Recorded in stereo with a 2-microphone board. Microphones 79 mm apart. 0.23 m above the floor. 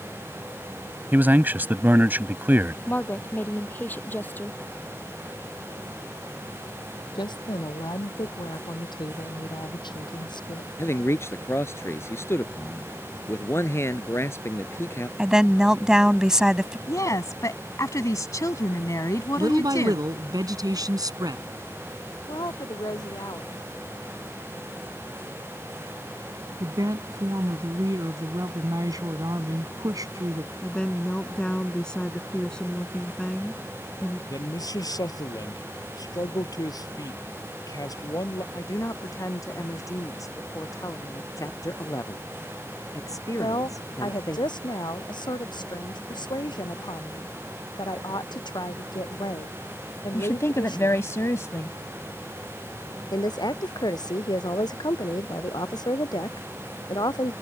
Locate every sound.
1.1 s a man speaking: 25° right (ahead or behind)
2.9 s a woman speaking: 25° left (ahead or behind)
7.2 s a woman speaking: 75° left (ahead or behind)
10.8 s a man speaking: 35° left (ahead or behind)
15.2 s a woman speaking: 10° right (ahead or behind)
16.9 s a woman speaking: 45° left (ahead or behind)
19.4 s a woman speaking: 60° right (ahead or behind)
22.3 s a woman speaking: 65° left (ahead or behind)
26.6 s a woman speaking: 55° right (ahead or behind)
30.6 s a woman speaking: 10° left (ahead or behind)
34.3 s a man speaking: 55° left (ahead or behind)
38.5 s a woman speaking: 45° left (ahead or behind)
41.4 s a man speaking: 50° left (ahead or behind)
43.4 s a woman speaking: 75° left (ahead or behind)
50.1 s a woman speaking: 40° left (ahead or behind)
53.1 s a woman speaking: 65° left (ahead or behind)